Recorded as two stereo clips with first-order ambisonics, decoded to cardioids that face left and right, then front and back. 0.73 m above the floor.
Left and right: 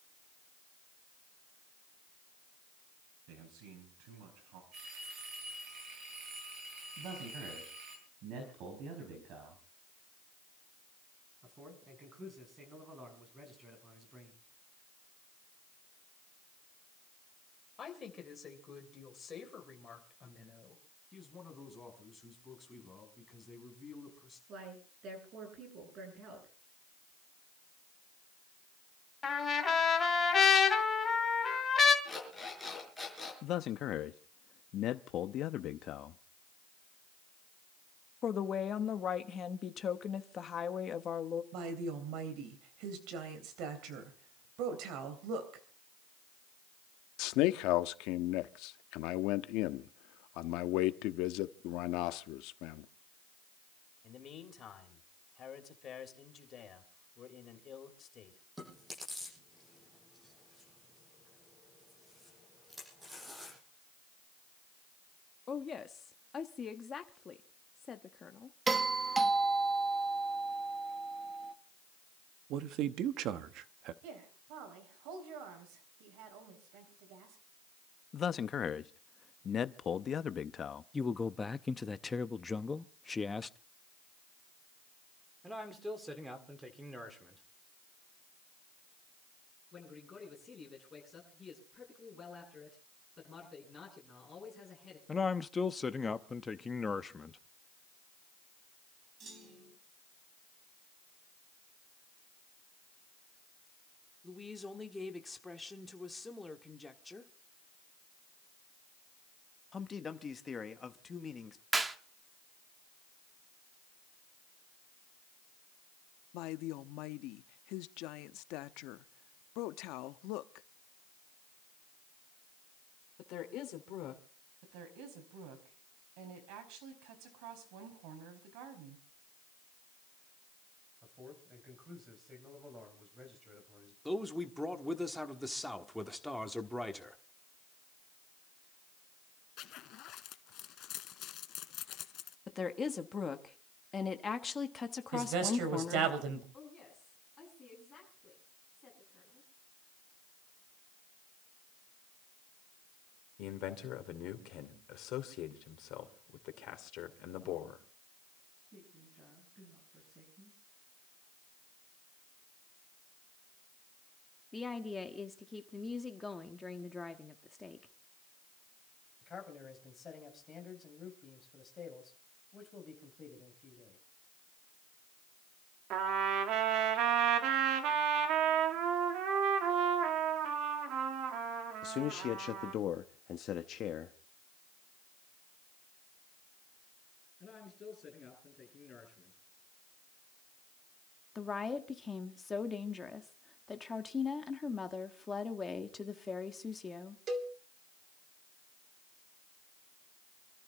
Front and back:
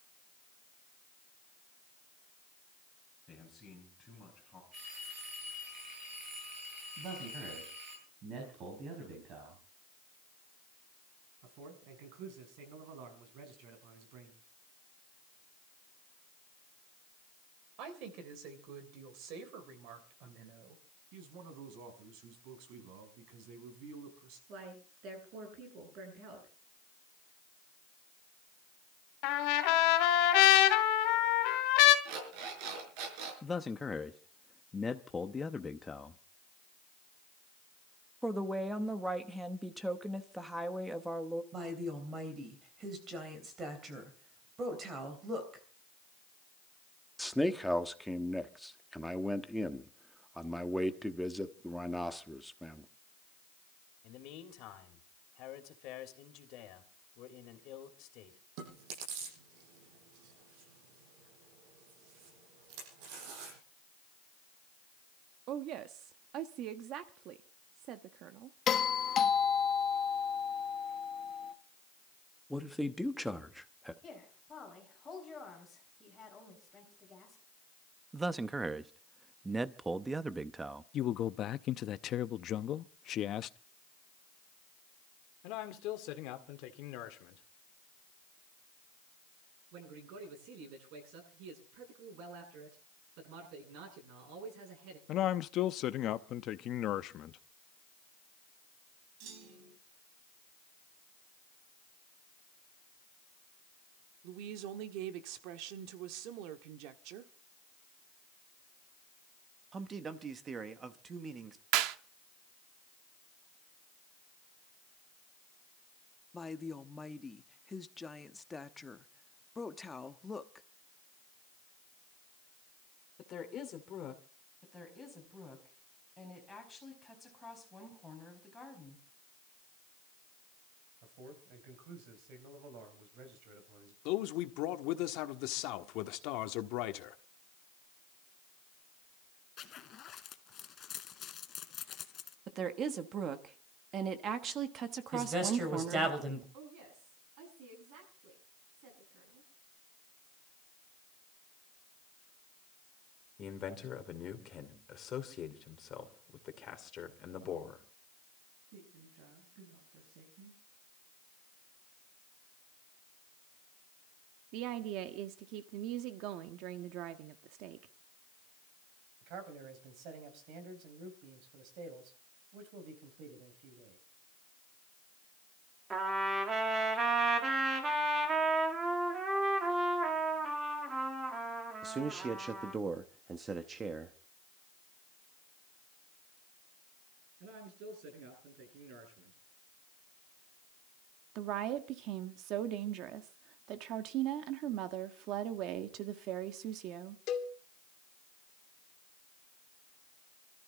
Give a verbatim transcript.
They have seen too much harm. Thus encouraged, Ned pulled the other big toe. A fourth and conclusive signal of alarm was registered upon his brain. I think it is a good deal safer, remarked a minnow. He is one of those authors whose books we love because they reveal a person. Why, they're poor people burnt out. Thus encouraged, Ned pulled the other big toe. For the way on the right hand betokeneth the highway of our Lord. By the Almighty, his giant stature. Brotow, look. Snake House came next, and I went in on my way to visit the rhinoceros family. In the meantime, Herod's affairs in Judea were in an ill state. Oh yes, I see exactly, said the colonel. What if they do charge? Here, Polly, hold your arms. You had only strength to gasp. Thus encouraged, Ned pulled the other big toe. You will go back into that terrible jungle? She asked. And I'm still sitting up and taking nourishment. When Grigory Vasilievich wakes up, he is perfectly well after it. But Marfa Ignatievna always has a headache. And I'm still sitting up and taking nourishment. Louise only gave expression to a similar conjecture. Humpty Dumpty's theory of two meanings. By the Almighty, his giant stature. Brotow, look. But there is a brook, but there is a brook, and it actually cuts across one corner of the garden. A fourth and conclusive signal of alarm was registered upon his... Those we brought with us out of the south, where the stars are brighter. But there is a brook, and it actually cuts across his vesture one corner... was dabbled in... Oh yes, I see exactly, said the colonel. The inventor of a new cannon associated himself with the caster and the borer. Take them, child, do not forsake me. The idea is to keep the music going during the driving of the stake. The carpenter has been setting up standards and roof beams for the stables, which will be completed in a few days. As soon as she had shut the door and set a chair. And I'm still sitting up and taking nourishment. The riot became so dangerous that Troutina and her mother fled away to the fairy Susio.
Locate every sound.
3.3 s a man speaking: 85° right, 5 m
4.7 s a phone ringing: 135° right, 7.5 m
7.0 s a man speaking: 130° right, 4 m
11.4 s a man speaking: 165° right, 5 m
17.8 s a woman speaking: 160° left, 4 m
21.1 s a man speaking: 170° left, 5 m
24.5 s a woman speaking: 140° right, 9.5 m
29.2 s a trumpet: 15° left, 3 m
32.0 s an alarm clock: straight behind, 5.5 m
33.4 s a man speaking: 70° left, 0.6 m
38.2 s a woman speaking: 100° left, 1.2 m
41.5 s a woman speaking: 120° right, 3 m
47.2 s a man speaking: 90° left, 1.0 m
54.0 s a man speaking: 30° left, 3 m
58.6 s chewing: 170° right, 8.5 m
65.5 s a woman speaking: 155° left, 0.8 m
68.7 s a doorbell: 25° right, 0.9 m
72.5 s a man speaking: 90° right, 0.9 m
74.0 s a woman speaking: 85° right, 5 m
78.1 s a man speaking: 115° left, 0.5 m
80.9 s a man speaking: 20° left, 0.5 m
85.4 s a man speaking: 10° right, 2 m
89.7 s a man speaking: 170° left, 9.5 m
95.1 s a man speaking: 20° left, 0.7 m
99.2 s a clunk: 150° right, 4 m
104.2 s a woman speaking: 170° left, 1.4 m
109.7 s a man speaking: 140° left, 1.0 m
111.7 s a clap: 165° right, 0.9 m
116.3 s a woman speaking: 75° left, 0.8 m
123.2 s a woman speaking: 50° left, 2.5 m
124.6 s a woman speaking: 85° right, 5 m
131.0 s a man speaking: 165° right, 4 m
134.1 s a man speaking: straight ahead, 1.3 m
139.6 s a zipper: 55° left, 1.1 m
142.5 s a woman speaking: 150° left, 1.3 m
145.1 s a man speaking: 120° right, 4 m
146.5 s a woman speaking: 170° left, 7.5 m
153.4 s a man speaking: 55° left, 2.5 m
158.7 s a man speaking: 165° right, 7 m
164.5 s a woman speaking: 170° left, 1.0 m
169.2 s a man speaking: 160° left, 4 m
175.9 s a trumpet: 115° right, 2.0 m
181.8 s a man speaking: 120° left, 0.8 m
187.4 s a man speaking: 155° left, 9.5 m
191.3 s a woman speaking: 165° left, 1.4 m
197.3 s a cowbell: 35° right, 2.5 m